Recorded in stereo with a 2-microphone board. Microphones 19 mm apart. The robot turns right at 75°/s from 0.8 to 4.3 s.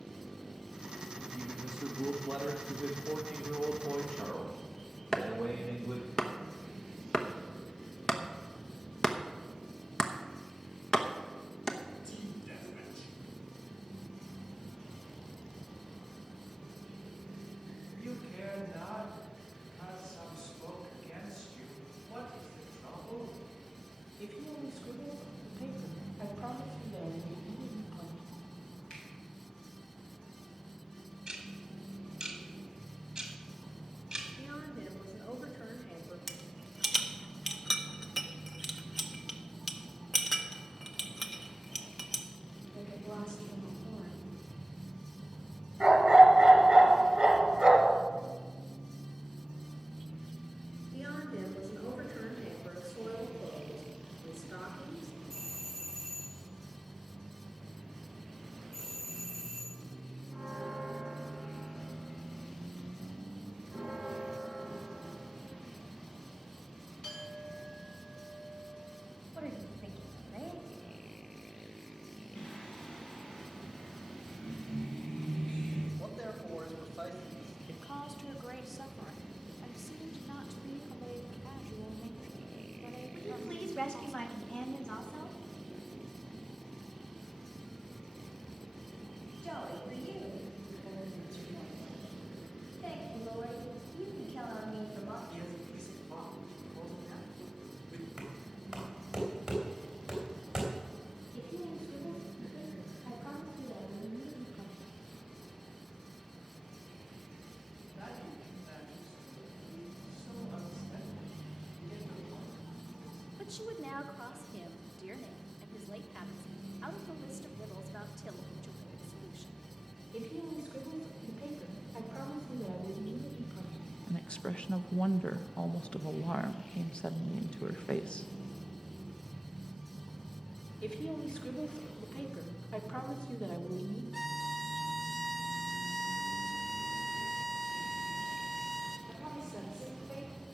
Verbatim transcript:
Mister Gould's letter to his fourteen-year-old boy, Charles, all the way in England. You care not, because some spoke against you. What is the trouble? If you only scribble on the paper, I promise you there will be any punishment. Beyond him was an overturned hamper. Like a blast from a horn. Beyond him was an overturned hamper of soiled clothes with stockings. What are you thinking of, eh? What therefore is precisely It caused her great suffering, and seemed not to be of a casual nature, but a Would you please rescue my companions also? Joey, for you. Thank you, Lord. You can count on me for months. If you ain't scribble, I promise you that when you come. That you that is so unexpected. But she would now cross him, dear name, and his late absence out of the list of riddles about Till which awaited solution. If you only scribble on the paper, I promise you that I will immediately punish you. An expression of wonder, almost of alarm, came suddenly into her face. If he only scribbles on the paper, I promise you that I will immediately.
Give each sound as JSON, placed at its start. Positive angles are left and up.
{"t": 1.3, "sound": "a man speaking", "azimuth_deg": -150, "distance_m": 1.4}
{"t": 5.1, "sound": "chopping", "side_deg": 25, "distance_m": 0.9}
{"t": 12.0, "sound": "a man speaking", "side_deg": 25, "distance_m": 3.5}
{"t": 17.9, "sound": "a man speaking", "side_deg": 25, "distance_m": 6.0}
{"t": 24.2, "sound": "a woman speaking", "side_deg": 15, "distance_m": 1.7}
{"t": 28.9, "sound": "a finger snap", "side_deg": 35, "distance_m": 5.0}
{"t": 31.3, "sound": "ticking", "side_deg": -40, "distance_m": 2.0}
{"t": 34.4, "sound": "a woman speaking", "side_deg": 60, "distance_m": 2.0}
{"t": 36.3, "sound": "a rattle", "side_deg": -5, "distance_m": 0.9}
{"t": 42.7, "sound": "a woman speaking", "side_deg": 35, "distance_m": 3.5}
{"t": 45.8, "sound": "a dog barking", "side_deg": -45, "distance_m": 2.0}
{"t": 50.9, "sound": "a woman speaking", "side_deg": 20, "distance_m": 3.5}
{"t": 55.3, "sound": "a doorbell", "side_deg": 20, "distance_m": 1.1}
{"t": 60.3, "sound": "a bell", "side_deg": -30, "distance_m": 3.0}
{"t": 67.0, "sound": "a clink", "side_deg": 55, "distance_m": 5.0}
{"t": 69.3, "sound": "a woman speaking", "side_deg": -40, "distance_m": 1.7}
{"t": 72.3, "sound": "singing", "side_deg": 50, "distance_m": 3.0}
{"t": 76.0, "sound": "a man speaking", "side_deg": 15, "distance_m": 2.0}
{"t": 77.7, "sound": "a woman speaking", "side_deg": -5, "distance_m": 0.9}
{"t": 83.1, "sound": "a woman speaking", "side_deg": 55, "distance_m": 1.5}
{"t": 89.4, "sound": "a woman speaking", "side_deg": 70, "distance_m": 4.5}
{"t": 95.3, "sound": "a man speaking", "side_deg": 25, "distance_m": 3.0}
{"t": 98.2, "sound": "knocking", "side_deg": -25, "distance_m": 3.0}
{"t": 101.3, "sound": "a woman speaking", "side_deg": 85, "distance_m": 5.0}
{"t": 108.0, "sound": "a woman speaking", "side_deg": 5, "distance_m": 5.5}
{"t": 113.4, "sound": "a woman speaking", "side_deg": 5, "distance_m": 0.8}
{"t": 120.1, "sound": "a woman speaking", "side_deg": -30, "distance_m": 1.5}
{"t": 124.1, "sound": "a woman speaking", "side_deg": 65, "distance_m": 0.5}
{"t": 130.8, "sound": "a woman speaking", "side_deg": 70, "distance_m": 1.6}
{"t": 134.1, "sound": "a violin", "side_deg": 10, "distance_m": 0.5}
{"t": 139.1, "sound": "a woman speaking", "side_deg": -20, "distance_m": 3.0}